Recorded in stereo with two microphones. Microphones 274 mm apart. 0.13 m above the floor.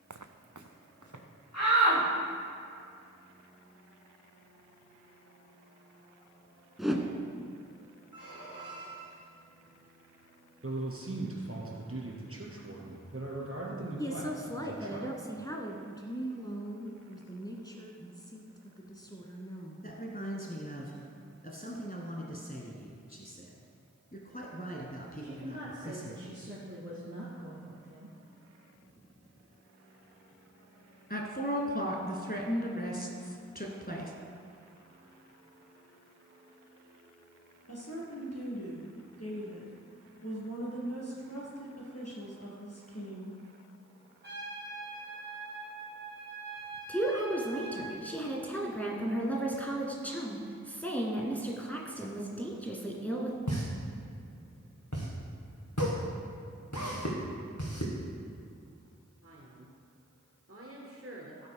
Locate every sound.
0.1 s footsteps: 75° right (ahead or behind), 0.7 m; by 1.2 s 85° right, 1.9 m
1.5 s a shout: 65° left (ahead or behind), 4.5 m
6.8 s a whoosh: centre (ahead or behind), 1.1 m
8.1 s a squeak: 40° left (ahead or behind), 3 m
10.6 s a man speaking: 50° right (ahead or behind), 2.5 m
14.0 s a woman speaking: 10° left (ahead or behind), 1.1 m
15.9 s a woman speaking: 15° left (ahead or behind), 1.2 m
19.8 s a man speaking: 30° left (ahead or behind), 1.2 m
25.2 s a woman speaking: 40° right (ahead or behind), 3 m
31.1 s a woman speaking: 35° left (ahead or behind), 1.5 m
37.7 s a woman speaking: 55° left (ahead or behind), 3 m
44.2 s a trumpet: 35° right (ahead or behind), 3.5 m
46.9 s a woman speaking: 5° left (ahead or behind), 1.6 m
53.5 s a pop: 75° left (ahead or behind), 3 m
59.2 s a man speaking: 50° right (ahead or behind), 2.5 m